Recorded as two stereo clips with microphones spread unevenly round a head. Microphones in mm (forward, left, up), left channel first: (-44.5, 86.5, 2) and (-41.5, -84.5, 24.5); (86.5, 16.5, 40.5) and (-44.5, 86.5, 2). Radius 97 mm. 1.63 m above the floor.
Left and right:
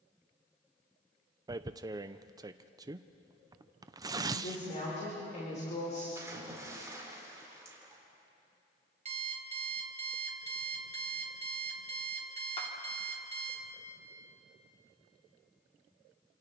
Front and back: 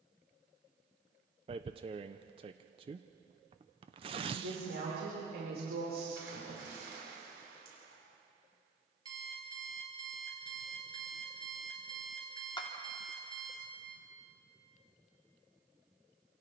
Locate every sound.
1.5 s tearing paper: 140° right, 0.5 m
4.3 s a woman speaking: 140° left, 5 m
6.2 s a splash: 160° right, 4.5 m
9.1 s an alarm clock: 130° right, 3.5 m
12.6 s a clap: 30° left, 2.5 m